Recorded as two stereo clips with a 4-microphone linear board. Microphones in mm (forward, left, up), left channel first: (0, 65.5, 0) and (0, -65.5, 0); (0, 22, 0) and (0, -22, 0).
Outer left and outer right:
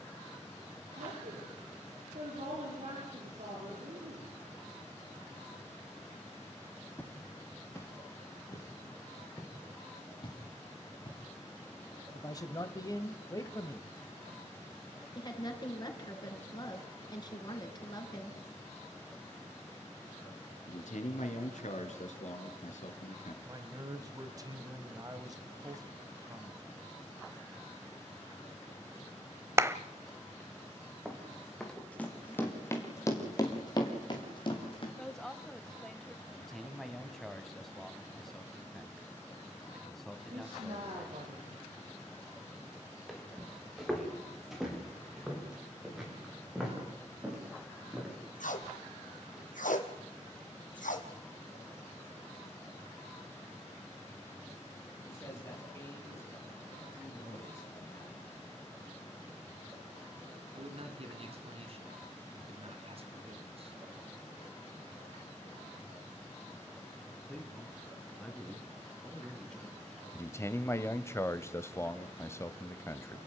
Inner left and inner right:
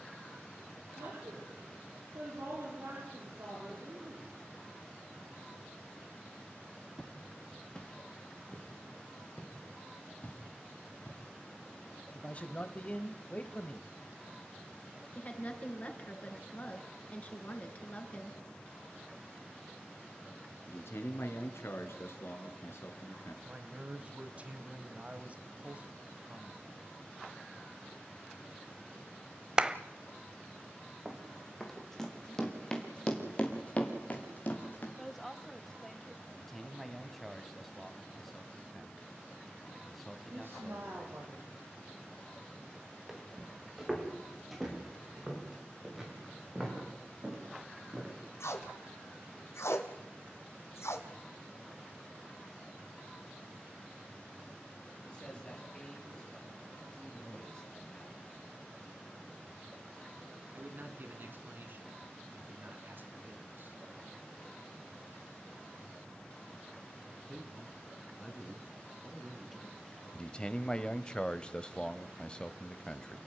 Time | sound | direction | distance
1.0 | a woman speaking | 70° right (ahead or behind) | 8 m
7.0 | footsteps | 15° left (ahead or behind) | 4 m
12.1 | a man speaking | 30° left (ahead or behind) | 1.2 m
15.2 | a woman speaking | 30° left (ahead or behind) | 4 m
20.7 | a man speaking | 65° left (ahead or behind) | 3 m
23.4 | a man speaking | 30° right (ahead or behind) | 1.7 m
29.6 | a clap | 20° right (ahead or behind) | 1.0 m
31.1 | running footsteps | centre (ahead or behind) | 4.5 m
35.0 | a woman speaking | 5° left (ahead or behind) | 1.2 m
36.3 | a man speaking | centre (ahead or behind) | 2.0 m
40.3 | a woman speaking | 50° right (ahead or behind) | 8.5 m
43.1 | footsteps | centre (ahead or behind) | 5 m
48.4 | tape being pulled | 85° left | 2 m
55.0 | a man speaking | 20° left (ahead or behind) | 6 m
60.5 | a man speaking | 45° right (ahead or behind) | 3.5 m
67.3 | a man speaking | 5° left (ahead or behind) | 2.5 m
70.1 | a man speaking | 20° left (ahead or behind) | 1.0 m